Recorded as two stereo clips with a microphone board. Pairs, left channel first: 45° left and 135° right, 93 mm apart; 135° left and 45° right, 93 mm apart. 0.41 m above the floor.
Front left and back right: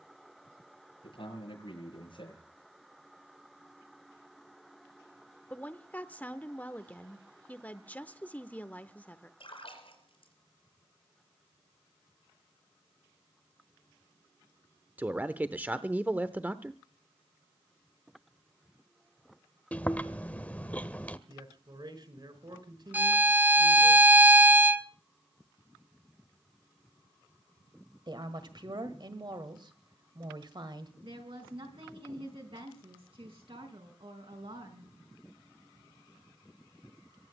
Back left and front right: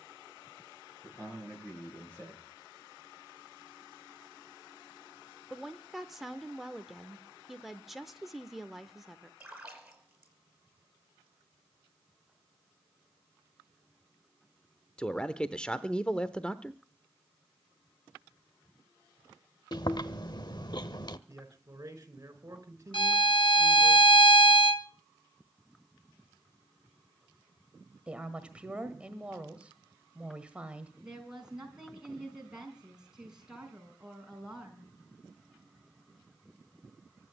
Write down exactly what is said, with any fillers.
Sekarang nagli said. But when he got sound and well again, he led just as easy a life as ever. To eradicate the shopping evil, laughed the doctor. The exploration, therefore, continued and looked. They are much purer in morals, more refined. There was nothing in his advances to startle or alarm.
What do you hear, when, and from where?
1.0 s a man speaking: 65° left, 6.5 m
5.5 s a woman speaking: 35° left, 0.7 m
9.4 s a splash: 35° left, 4 m
15.0 s a man speaking: 165° right, 0.8 m
19.7 s chewing: 115° left, 0.8 m
21.3 s a man speaking: 105° right, 4 m
22.9 s a violin: 155° left, 0.8 m
28.1 s a woman speaking: 120° right, 1.6 m
31.0 s a woman speaking: 130° right, 5 m